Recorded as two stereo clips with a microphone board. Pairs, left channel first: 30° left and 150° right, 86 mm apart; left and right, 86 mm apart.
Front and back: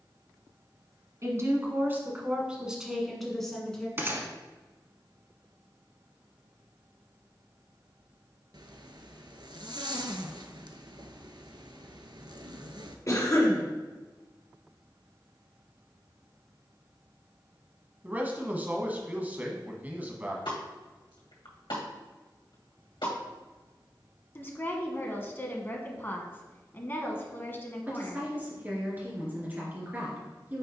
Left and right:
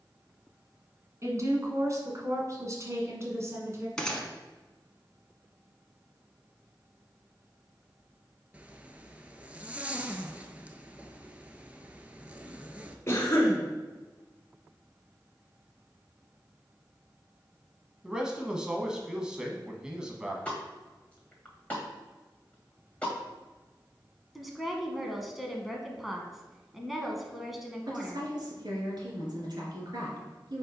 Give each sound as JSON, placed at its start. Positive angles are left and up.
{"t": 1.2, "sound": "a woman speaking", "azimuth_deg": -120, "distance_m": 1.5}
{"t": 4.0, "sound": "a gunshot", "azimuth_deg": 170, "distance_m": 1.0}
{"t": 8.5, "sound": "a zipper", "azimuth_deg": -160, "distance_m": 0.7}
{"t": 13.1, "sound": "a cough", "azimuth_deg": 45, "distance_m": 2.0}
{"t": 18.0, "sound": "a man speaking", "azimuth_deg": -150, "distance_m": 1.0}
{"t": 20.4, "sound": "a pop", "azimuth_deg": 15, "distance_m": 2.5}
{"t": 24.4, "sound": "a woman speaking", "azimuth_deg": -5, "distance_m": 1.1}
{"t": 27.9, "sound": "a woman speaking", "azimuth_deg": -85, "distance_m": 2.5}